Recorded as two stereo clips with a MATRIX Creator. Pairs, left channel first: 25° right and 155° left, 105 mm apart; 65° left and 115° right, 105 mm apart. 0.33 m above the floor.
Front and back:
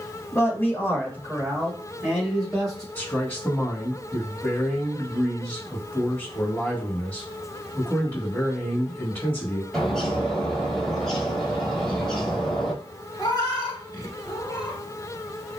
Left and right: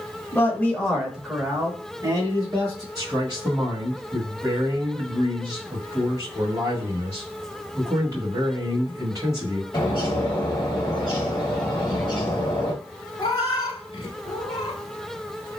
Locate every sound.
0.3 s a man speaking: 20° left, 1.0 m; by 2.9 s 120° right, 1.3 m
3.0 s a man speaking: 80° right, 1.5 m
9.7 s a bird: 60° left, 1.0 m
13.2 s a cat meowing: 35° left, 1.0 m